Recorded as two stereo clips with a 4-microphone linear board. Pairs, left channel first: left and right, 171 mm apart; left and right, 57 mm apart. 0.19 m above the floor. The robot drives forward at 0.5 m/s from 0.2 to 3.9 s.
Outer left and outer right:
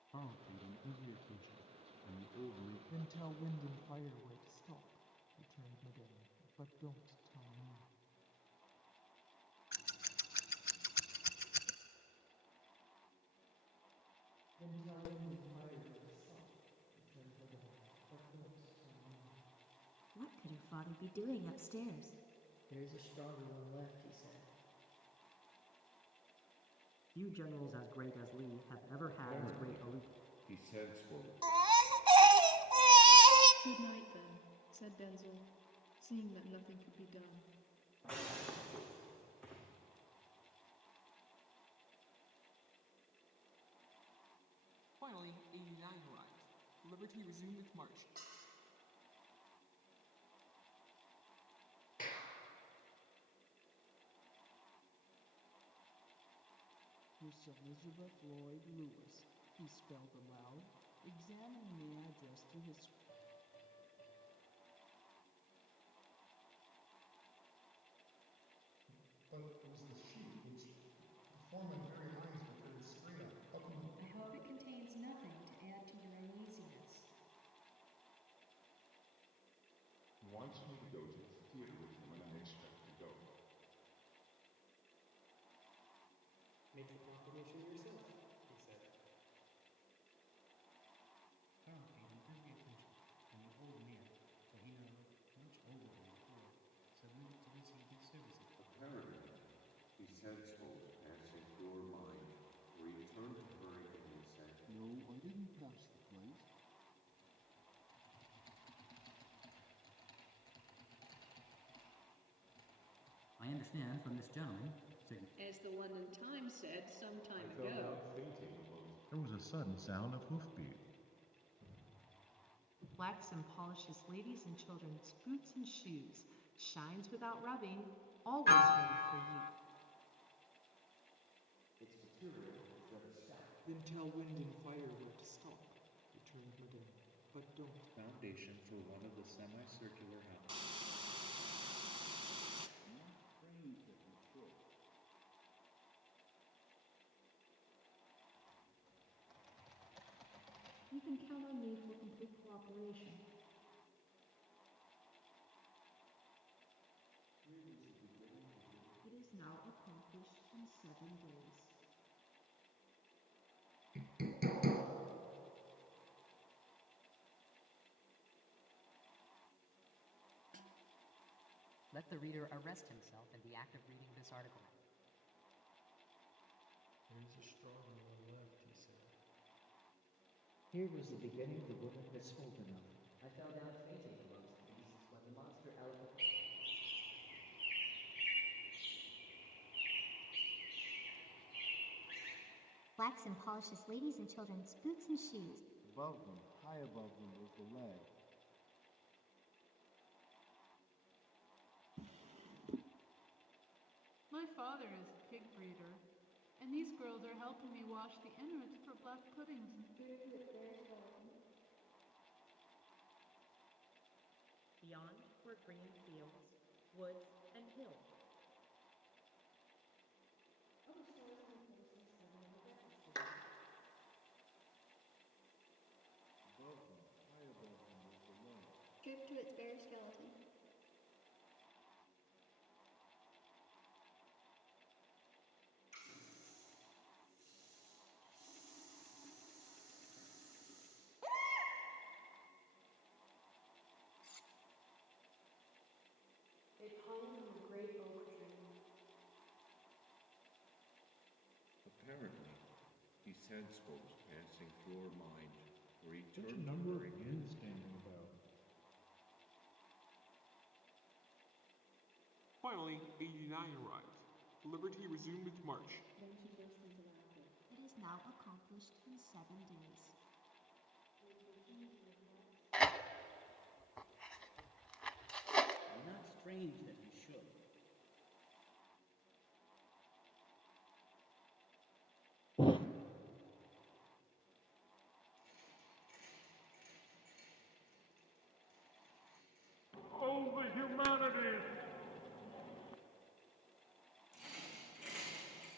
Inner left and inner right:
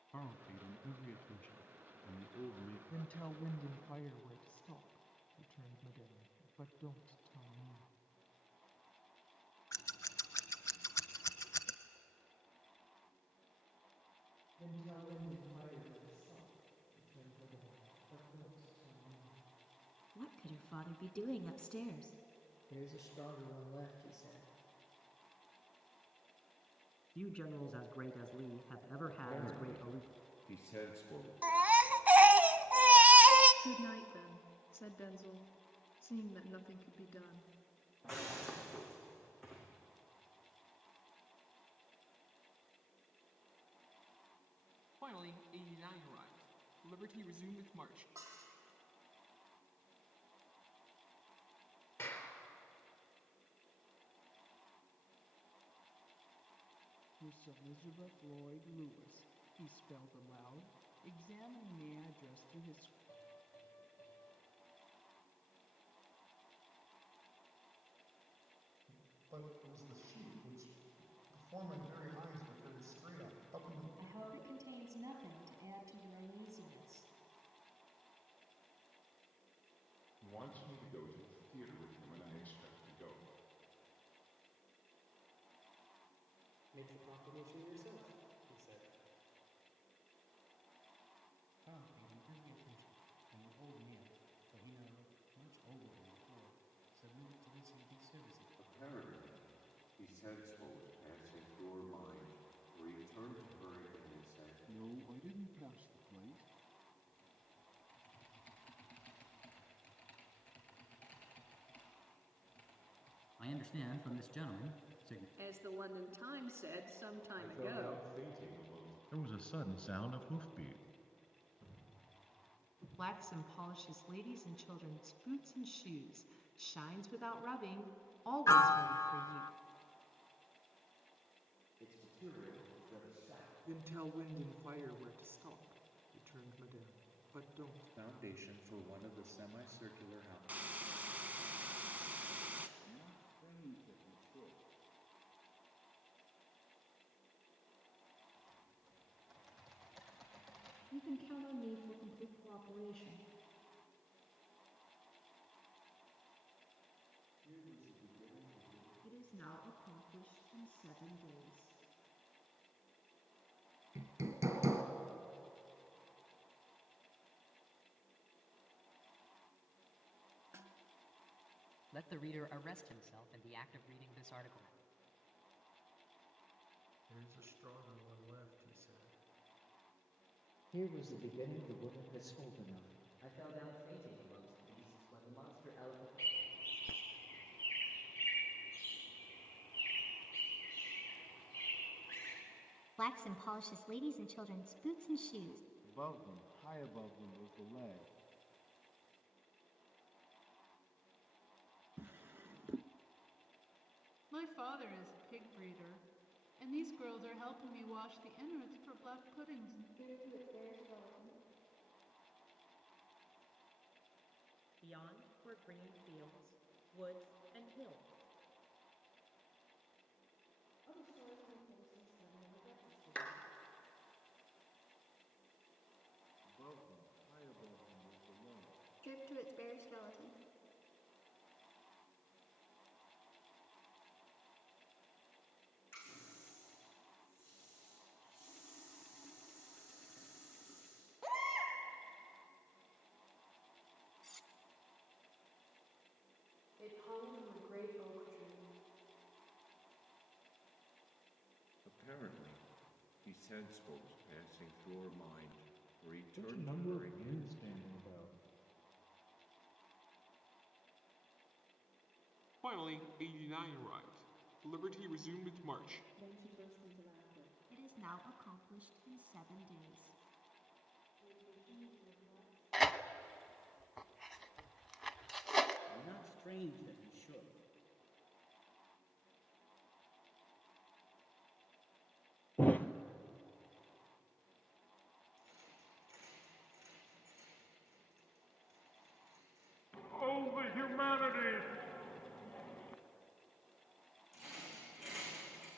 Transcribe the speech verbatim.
Allocating every official and the old man. Then tell Wind and Fire where to stop, returned Madame, but don't tell me. Then tell Wind and Fire where to stop, returned Madame, but don't tell me. What could her father be doing upstairs? There's a stronger one left, he said. Few generals as great as Lee have ever had as great a leader. He sensed it. Good night, then, said Benzel, seeing that nothing could be done. Finally, eighty-nine arrived. Liberty resumed its march. Miss Elizabeth Lloyd Lewis, he spelled aloud, examining the address through his... But it was the sheet which the foreman's very eyes were turned straight up, up in the... I hope it contains nothing to add to your uneasiness. He wants me to go to the theater with him, and I expect to go. Make the proclamation yourself, he said. Allocating every official and the old man, though he now looked much older than before, submitted to listen to his citizen. Apparently, he sensed what was passing through her mind, for he turned to her again and said, No, I didn't pass the plate. I understand from this gentleman, as the London Times said some time ago. I fell down fainting almost. There was a sudden sound of hoofbeat. Blacks and polishes ladies' and children's boots and shoes, shines without rubbing, always ready for you. Its material is rather soft. Then tell Wind and Fire where to stop, returned Madame, but don't. Foundation for one of the semicircular houses. Not strange that he should. You can count on me for complete cooperation. Here was the beginning of the... It is now accomplished in seven days. Let the reader arrest himself in the act of reading this article. There is a stronger one left, he said. Here was the beginning of the woman who had spoken of. I fell down fainting amongst beasts when the monster elephant... Blacks and polishes ladies' and children's boots and shoes. Above them, high above them, was the lead. My father is a pig breeder, and these girls are helping me wash the innards for black puddings. Here are the affairs relevant. Beyond were green fields, woods, and hills. Other stores were in places serving in the breakfast business. Above them, high above them, was the lead. Drip to its bare skeleton. It hung from a great oak tree. Apparently, he sensed what was passing through her mind, for he turned to her again. Such a number of men standing about. Finally, eighty-nine arrived. Liberty resumed its march. Then she burst into laughter. It is now accomplished in seven days. Not strange that he should. Oh, the humanity!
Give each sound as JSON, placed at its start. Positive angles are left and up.
{"t": 0.1, "sound": "a man speaking", "side_deg": 30, "distance_m": 1.1}
{"t": 2.9, "sound": "a woman speaking", "side_deg": 25, "distance_m": 1.0}
{"t": 9.7, "sound": "scissors", "side_deg": 70, "distance_m": 1.0}
{"t": 14.6, "sound": "a woman speaking", "side_deg": 5, "distance_m": 8.5}
{"t": 20.1, "sound": "a woman speaking", "side_deg": 15, "distance_m": 1.7}
{"t": 22.7, "sound": "a man speaking", "side_deg": 60, "distance_m": 3.5}
{"t": 27.1, "sound": "a man speaking", "side_deg": 20, "distance_m": 2.5}
{"t": 29.1, "sound": "a man speaking", "side_deg": 50, "distance_m": 3.5}
{"t": 31.4, "sound": "a baby crying", "side_deg": -30, "distance_m": 0.7}
{"t": 33.6, "sound": "a woman speaking", "side_deg": 45, "distance_m": 2.0}
{"t": 38.0, "sound": "breaking glass", "side_deg": 5, "distance_m": 6.0}
{"t": 45.0, "sound": "a man speaking", "side_deg": -20, "distance_m": 1.5}
{"t": 48.1, "sound": "dishes clattering", "side_deg": -55, "distance_m": 4.0}
{"t": 52.0, "sound": "a clap", "side_deg": 55, "distance_m": 3.5}
{"t": 57.2, "sound": "a woman speaking", "side_deg": 25, "distance_m": 1.4}
{"t": 63.1, "sound": "a piano", "side_deg": 55, "distance_m": 6.5}
{"t": 68.9, "sound": "a man speaking", "side_deg": -60, "distance_m": 7.5}
{"t": 74.0, "sound": "a woman speaking", "side_deg": -65, "distance_m": 4.5}
{"t": 80.2, "sound": "a man speaking", "side_deg": 25, "distance_m": 6.0}
{"t": 86.7, "sound": "a man speaking", "side_deg": -55, "distance_m": 4.5}
{"t": 91.7, "sound": "a man speaking", "side_deg": -70, "distance_m": 3.0}
{"t": 98.6, "sound": "a man speaking", "side_deg": 80, "distance_m": 9.0}
{"t": 104.7, "sound": "a man speaking", "side_deg": -25, "distance_m": 1.1}
{"t": 107.1, "sound": "typing on a keyboard", "side_deg": 25, "distance_m": 4.0}
{"t": 113.4, "sound": "a man speaking", "side_deg": 15, "distance_m": 1.8}
{"t": 115.4, "sound": "a woman speaking", "side_deg": -55, "distance_m": 1.9}
{"t": 117.4, "sound": "a man speaking", "side_deg": 5, "distance_m": 7.5}
{"t": 119.1, "sound": "a man speaking", "side_deg": 20, "distance_m": 1.9}
{"t": 121.6, "sound": "a thud", "side_deg": -25, "distance_m": 7.5}
{"t": 123.0, "sound": "a woman speaking", "side_deg": 5, "distance_m": 1.8}
{"t": 128.5, "sound": "a piano", "side_deg": 65, "distance_m": 0.6}
{"t": 131.8, "sound": "a man speaking", "side_deg": -20, "distance_m": 6.5}
{"t": 133.7, "sound": "a woman speaking", "side_deg": -45, "distance_m": 2.0}
{"t": 138.0, "sound": "a man speaking", "side_deg": -55, "distance_m": 3.0}
{"t": 140.5, "sound": "a hiss", "side_deg": -30, "distance_m": 1.3}
{"t": 142.8, "sound": "a man speaking", "side_deg": 65, "distance_m": 2.5}
{"t": 148.3, "sound": "typing on a keyboard", "side_deg": 0, "distance_m": 5.0}
{"t": 150.9, "sound": "a woman speaking", "side_deg": 5, "distance_m": 2.5}
{"t": 157.4, "sound": "a man speaking", "side_deg": -40, "distance_m": 8.5}
{"t": 159.0, "sound": "a woman speaking", "side_deg": 30, "distance_m": 2.5}
{"t": 163.9, "sound": "hammering", "side_deg": -65, "distance_m": 2.0}
{"t": 170.5, "sound": "a snare drum", "side_deg": -55, "distance_m": 1.8}
{"t": 171.9, "sound": "a man speaking", "side_deg": 15, "distance_m": 1.2}
{"t": 177.1, "sound": "a man speaking", "side_deg": -50, "distance_m": 2.5}
{"t": 180.7, "sound": "a man speaking", "side_deg": 75, "distance_m": 4.0}
{"t": 183.2, "sound": "a man speaking", "side_deg": 45, "distance_m": 10.0}
{"t": 186.2, "sound": "a bird", "side_deg": 75, "distance_m": 7.5}
{"t": 193.0, "sound": "a woman speaking", "side_deg": 15, "distance_m": 1.3}
{"t": 195.8, "sound": "a man speaking", "side_deg": 25, "distance_m": 1.1}
{"t": 202.0, "sound": "a drawer", "side_deg": -45, "distance_m": 0.5}
{"t": 204.3, "sound": "a woman speaking", "side_deg": -10, "distance_m": 1.9}
{"t": 209.9, "sound": "a woman speaking", "side_deg": 80, "distance_m": 7.5}
{"t": 214.8, "sound": "a woman speaking", "side_deg": 10, "distance_m": 2.5}
{"t": 220.9, "sound": "a woman speaking", "side_deg": 65, "distance_m": 6.5}
{"t": 223.2, "sound": "a clap", "side_deg": 20, "distance_m": 3.0}
{"t": 226.4, "sound": "a man speaking", "side_deg": 50, "distance_m": 2.5}
{"t": 229.0, "sound": "a woman speaking", "side_deg": 50, "distance_m": 2.5}
{"t": 235.9, "sound": "a running tap", "side_deg": 45, "distance_m": 9.5}
{"t": 241.2, "sound": "a baby crying", "side_deg": -5, "distance_m": 3.5}
{"t": 244.2, "sound": "cutlery clinking", "side_deg": 10, "distance_m": 1.5}
{"t": 246.8, "sound": "a woman speaking", "side_deg": -15, "distance_m": 9.5}
{"t": 251.8, "sound": "a man speaking", "side_deg": 65, "distance_m": 3.0}
{"t": 256.4, "sound": "a man speaking", "side_deg": 70, "distance_m": 4.0}
{"t": 262.6, "sound": "a man speaking", "side_deg": -15, "distance_m": 1.3}
{"t": 266.2, "sound": "a woman speaking", "side_deg": -55, "distance_m": 3.0}
{"t": 267.7, "sound": "a woman speaking", "side_deg": -25, "distance_m": 1.9}
{"t": 271.2, "sound": "a woman speaking", "side_deg": 50, "distance_m": 7.0}
{"t": 272.7, "sound": "tearing paper", "side_deg": 5, "distance_m": 0.9}
{"t": 275.9, "sound": "a man speaking", "side_deg": 65, "distance_m": 3.0}
{"t": 282.6, "sound": "a thud", "side_deg": 30, "distance_m": 1.0}
{"t": 285.4, "sound": "a rattle", "side_deg": -60, "distance_m": 6.5}
{"t": 289.9, "sound": "a shout", "side_deg": 30, "distance_m": 1.4}
{"t": 294.3, "sound": "a rattle", "side_deg": -5, "distance_m": 7.5}